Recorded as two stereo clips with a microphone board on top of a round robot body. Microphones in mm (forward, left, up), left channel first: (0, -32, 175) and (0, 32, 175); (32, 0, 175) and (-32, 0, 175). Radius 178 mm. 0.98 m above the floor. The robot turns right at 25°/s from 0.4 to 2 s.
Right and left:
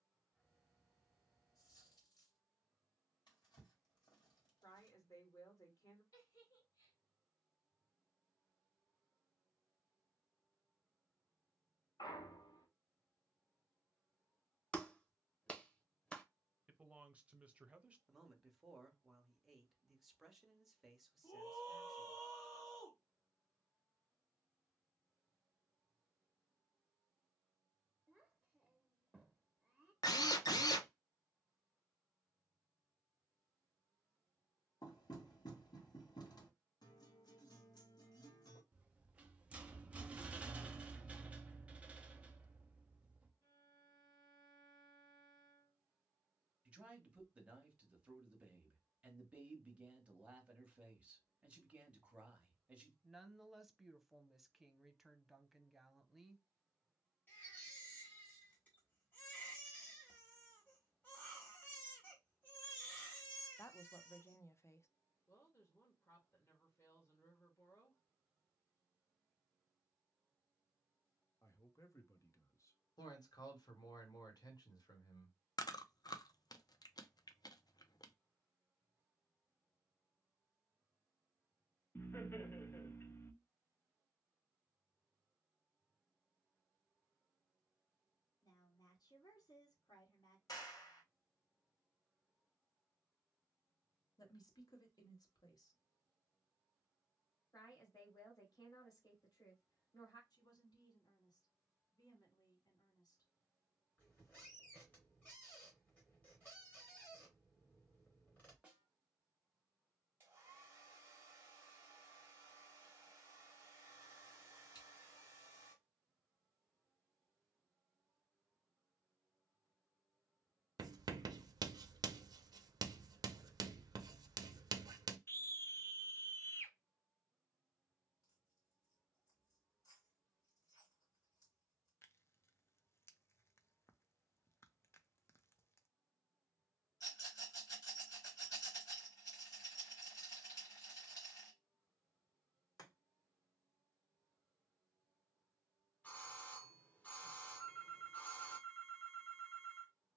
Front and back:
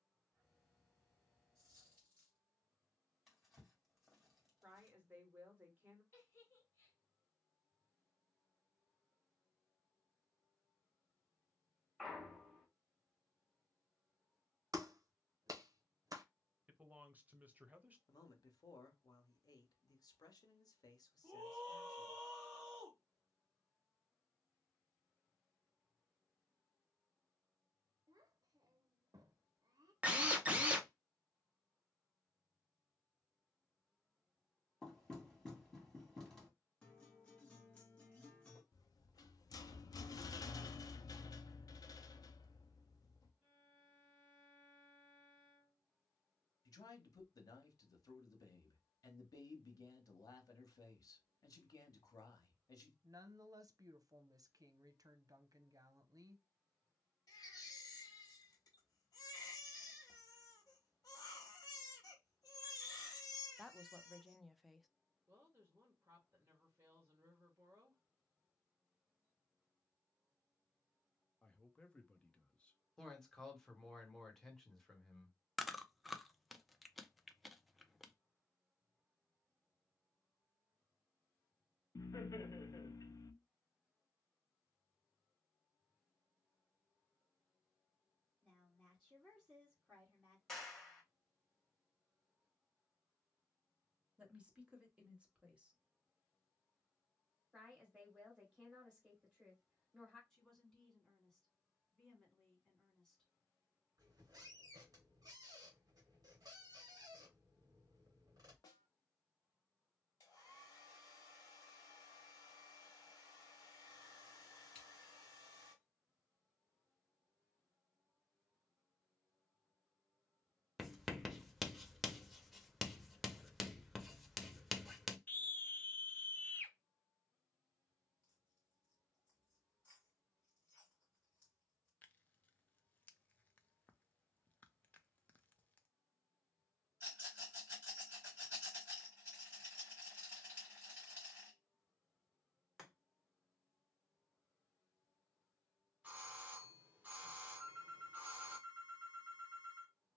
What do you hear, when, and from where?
1.6 s a dropped coin: 125° right, 1.6 m; by 2.4 s 115° right, 1.6 m
3.3 s a drawer: 95° right, 1.7 m
4.6 s a woman speaking: 120° right, 1.4 m
6.1 s a giggle: 60° right, 1.0 m
12.0 s a clunk: 90° right, 0.5 m
14.7 s a clap: 160° right, 0.7 m
16.7 s a man speaking: 145° left, 0.8 m
18.1 s a man speaking: 5° left, 1.0 m
21.2 s a scream: 95° right, 1.3 m
28.1 s a child speaking: 175° right, 0.6 m
30.0 s a drill: 110° right, 0.6 m
34.8 s knocking: 85° right, 1.5 m
36.8 s a guitar: 75° right, 0.6 m
38.7 s a rattle: 20° left, 0.5 m
43.4 s a violin: 105° right, 1.4 m
46.6 s a man speaking: 20° left, 1.0 m
53.0 s a woman speaking: straight behind, 0.7 m
57.3 s a baby crying: 25° right, 1.1 m
63.6 s a woman speaking: 90° right, 0.7 m
65.3 s a woman speaking: 135° right, 1.1 m
71.4 s a man speaking: 70° right, 0.9 m
73.0 s a man speaking: 85° right, 1.2 m
75.6 s chewing: 90° right, 0.5 m
82.0 s laughter: 35° right, 0.7 m
88.4 s a woman speaking: 95° right, 1.3 m
90.5 s a clap: 85° right, 1.5 m
94.2 s a woman speaking: 110° right, 1.1 m
97.5 s a woman speaking: 105° right, 1.6 m
100.3 s a woman speaking: 90° right, 1.7 m
104.0 s a squeak: 155° right, 0.8 m
108.6 s a snare drum: 20° left, 0.7 m
110.2 s a hair dryer: 30° left, 0.9 m
114.7 s scissors: 80° right, 0.9 m
120.8 s writing: 90° left, 0.6 m
125.3 s a scream: 50° right, 0.9 m
128.2 s tearing paper: 75° right, 1.1 m
132.0 s tearing paper: 55° right, 0.7 m
137.0 s a rattle: 125° right, 1.2 m
142.8 s chopping: 100° right, 1.5 m
146.0 s a doorbell: 135° right, 1.0 m
147.6 s a phone ringing: 150° right, 1.2 m